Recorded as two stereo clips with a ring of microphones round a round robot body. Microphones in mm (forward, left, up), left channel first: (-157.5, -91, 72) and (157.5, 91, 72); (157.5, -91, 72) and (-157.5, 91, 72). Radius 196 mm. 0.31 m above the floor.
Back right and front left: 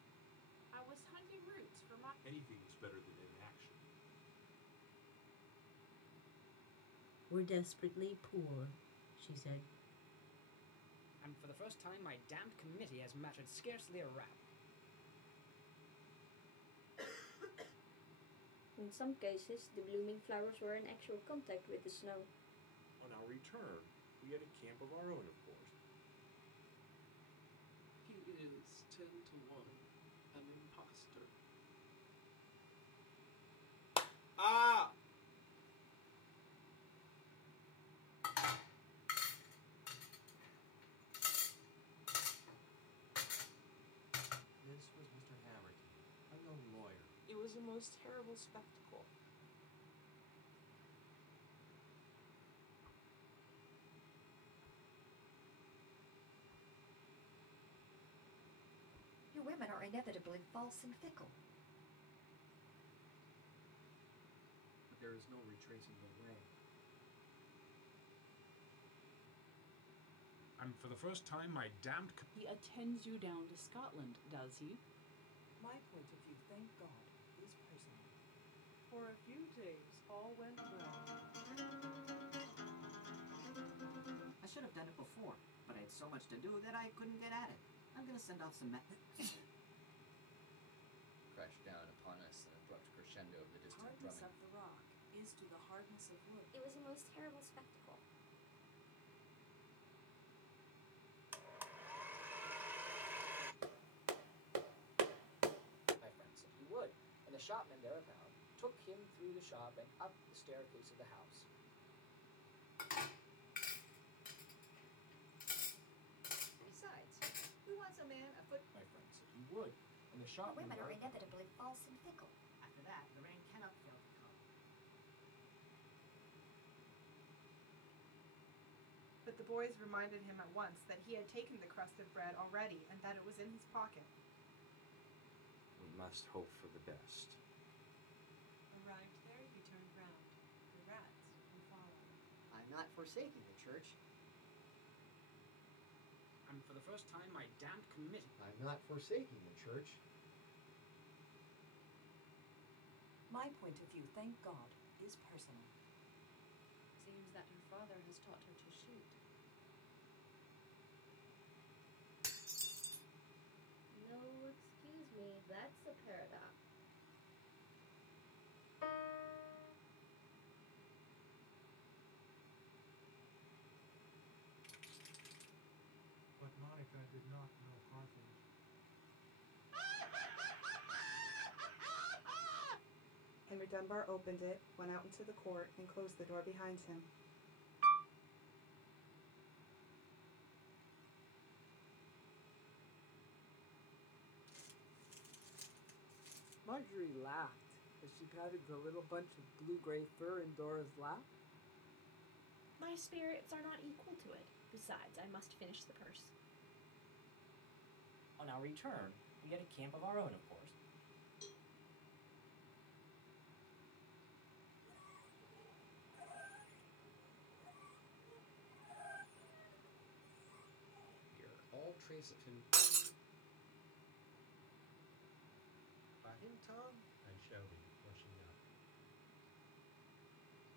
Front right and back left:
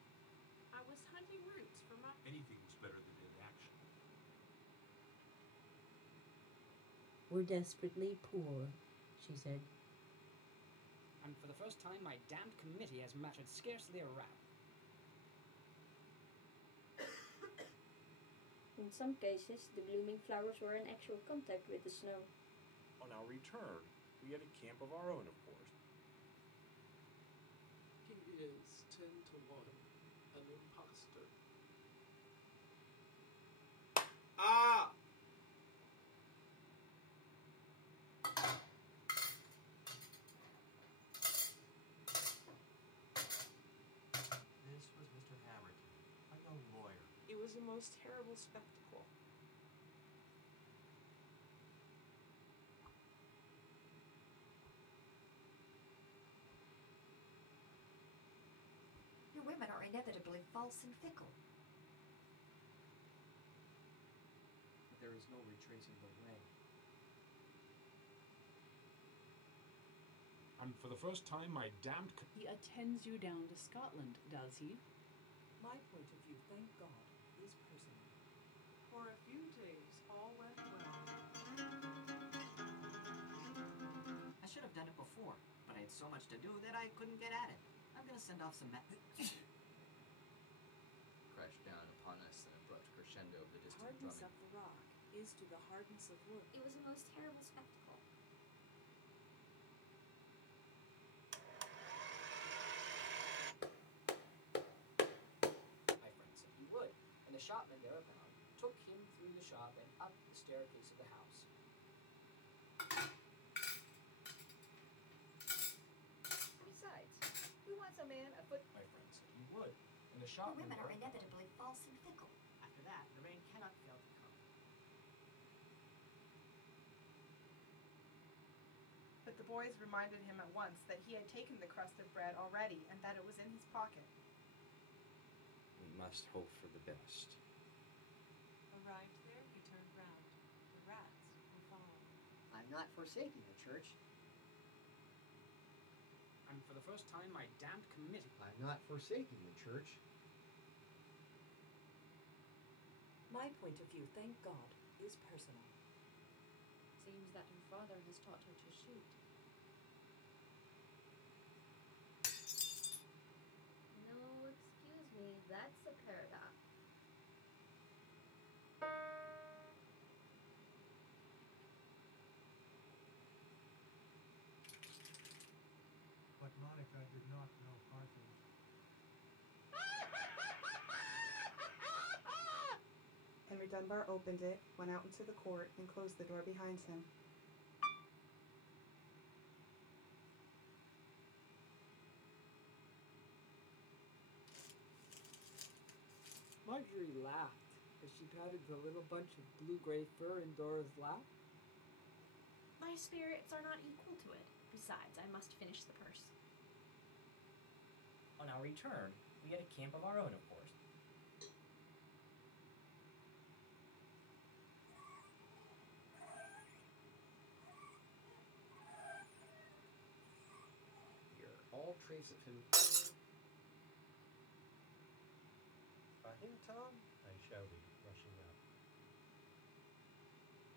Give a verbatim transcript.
I was hunting roots for my... Anything's better than inaction. We're desperately poor, she said. And for the first time, my damned committee has mattered scarcely a rap. In some cases, the blooming flowers were in actual contact with the snow. On our return, we had a camp of our own, of course. He is ten to one, an imposter. Ah! This was Mister Haverty, a young lawyer. It was a most terrible spectacle. Your women are inevitably false and fickle. But there is no retracing the way. And for the first time, my damned... He attends you down to Scotland, does he? My point of view, thank God, is personal. For a few days, all went well. I should have done it before, but I had so much to do that I couldn't get at it. I'm gonna send off some... Crashed down upon us an abrupt crescendo of the distant hardness drumming. Hardness of the rock is to the hardness of wood. It was a most terrible spectacle. My friend said he would, and the shopman thereupon took him through the shop and up the staircase of the house. Besides, he wants a man a foot... My friend said he would, and the shopman... The women are inevitably false and fickle. After that, the rain cannot fail to come. But the boys reminded him at once that he had taken the crust of bread already and that it was in his pocket. We must hope for the best. Arrived there, he turned round. The rats were following. I'm not forsaking the church. And for the first time, my damned committee... I'm not forsaking the church. My point of view, thank God, is personal. Seems that her father has taught her to shoot. No, excuse me, that's a paradox. But Monica did not know Carthage. Henry Dunbar opened it, went out into the court, and closed the door behind him. Marjorie laughed as she patted the little bunch of blue-gray fur in Dora's lap. My spirits are not equal to it. Besides, I must finish the purse. On our return, we had a camp of our own, of course. All trace it to... By him, Tom? And Shelby rushing in.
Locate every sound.
0.7 s a woman speaking: 5° left, 1.4 m
2.2 s a man speaking: 65° right, 3.5 m
7.3 s a woman speaking: 135° right, 1.7 m
11.2 s a man speaking: 170° right, 0.9 m
17.0 s a cough: 60° right, 3 m
18.8 s a woman speaking: 90° right, 1.1 m
23.0 s a man speaking: 60° left, 1.2 m
28.1 s a woman speaking: 60° right, 3.5 m
34.0 s a scream: 85° right, 1.6 m
38.2 s dishes clattering: 105° right, 1.1 m
44.6 s a man speaking: 50° right, 3.5 m
47.3 s a woman speaking: 80° right, 1.6 m
52.8 s a whoosh: 50° right, 3 m
59.3 s a woman speaking: 55° right, 2 m
64.9 s a man speaking: 30° right, 2.5 m
70.6 s a man speaking: 150° right, 1.0 m
72.3 s a woman speaking: 15° right, 1.1 m
75.6 s a woman speaking: 95° right, 1.4 m
78.9 s a woman speaking: 65° right, 3 m
80.6 s a guitar: 90° right, 2.5 m
84.4 s a man speaking: 50° right, 3.5 m
88.9 s a sneeze: 50° right, 2.5 m
91.3 s a man speaking: 15° right, 1.9 m
93.7 s a woman speaking: 25° left, 1.4 m
96.5 s a woman speaking: 70° right, 2 m
101.3 s a blender: 110° left, 0.7 m
103.6 s a clap: 25° left, 1.5 m
106.0 s a man speaking: 55° right, 3.5 m
112.8 s dishes clattering: 85° right, 1.4 m
116.7 s a woman speaking: 65° left, 1.3 m
118.7 s a man speaking: 55° right, 2.5 m
120.5 s a woman speaking: 55° right, 3.5 m
122.6 s a man speaking: 5° left, 3 m
129.3 s a woman speaking: 15° right, 2.5 m
135.8 s a man speaking: 40° right, 1.2 m
138.7 s a woman speaking: straight ahead, 2.5 m
142.5 s a man speaking: 10° left, 1.5 m
146.5 s a man speaking: 20° right, 2 m
148.4 s a man speaking: 90° right, 1.9 m
153.3 s a woman speaking: 35° left, 1.5 m
157.0 s a woman speaking: 100° right, 1.7 m
162.2 s dishes clattering: 50° right, 1.5 m
163.9 s a woman speaking: 25° right, 1.7 m
168.8 s a piano: 125° right, 1.0 m
174.6 s a rattle: 60° right, 2.5 m
176.4 s a man speaking: 5° left, 3 m
179.7 s laughter: 50° left, 1.1 m
183.5 s a woman speaking: 90° right, 1.4 m
187.8 s a piano: 5° left, 1.6 m
194.5 s crumpling: 55° right, 2 m
196.7 s a man speaking: 75° right, 1.0 m
202.8 s a woman speaking: 35° right, 2 m
208.4 s a man speaking: 25° left, 1.7 m
211.4 s a cowbell: 135° right, 1.5 m
214.8 s a squeak: 75° right, 2 m
221.3 s a man speaking: 110° right, 1.1 m
222.7 s breaking glass: 70° left, 1.2 m
226.2 s a man speaking: 50° left, 1.8 m